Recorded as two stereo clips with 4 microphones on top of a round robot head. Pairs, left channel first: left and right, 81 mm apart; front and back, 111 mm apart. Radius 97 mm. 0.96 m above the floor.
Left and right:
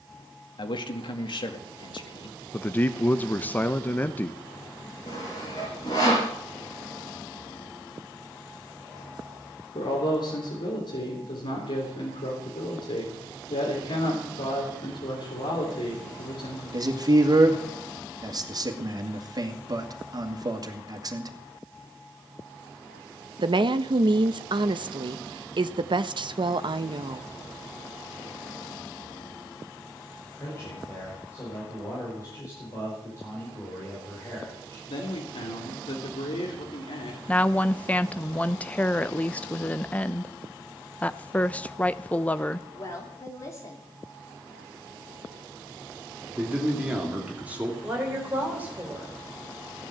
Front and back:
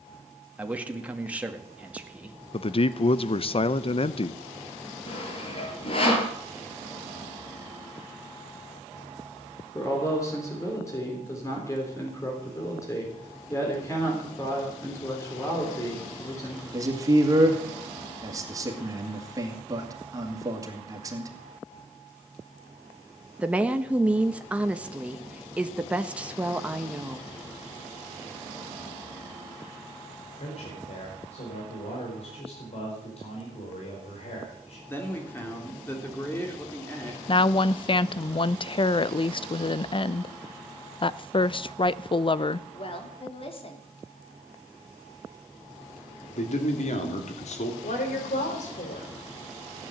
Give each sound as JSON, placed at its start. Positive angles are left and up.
{"t": 0.6, "sound": "a man speaking", "azimuth_deg": 100, "distance_m": 2.0}
{"t": 2.5, "sound": "a man speaking", "azimuth_deg": 20, "distance_m": 0.7}
{"t": 5.1, "sound": "sawing", "azimuth_deg": 35, "distance_m": 4.0}
{"t": 9.8, "sound": "a man speaking", "azimuth_deg": 60, "distance_m": 4.0}
{"t": 16.7, "sound": "a man speaking", "azimuth_deg": -120, "distance_m": 2.0}
{"t": 23.4, "sound": "a woman speaking", "azimuth_deg": -100, "distance_m": 0.9}
{"t": 30.4, "sound": "a man speaking", "azimuth_deg": 25, "distance_m": 5.0}
{"t": 34.9, "sound": "a man speaking", "azimuth_deg": 70, "distance_m": 3.0}
{"t": 37.3, "sound": "a woman speaking", "azimuth_deg": 20, "distance_m": 0.6}
{"t": 42.7, "sound": "a woman speaking", "azimuth_deg": 35, "distance_m": 3.0}
{"t": 46.4, "sound": "a man speaking", "azimuth_deg": -15, "distance_m": 2.5}
{"t": 47.8, "sound": "a woman speaking", "azimuth_deg": -15, "distance_m": 4.0}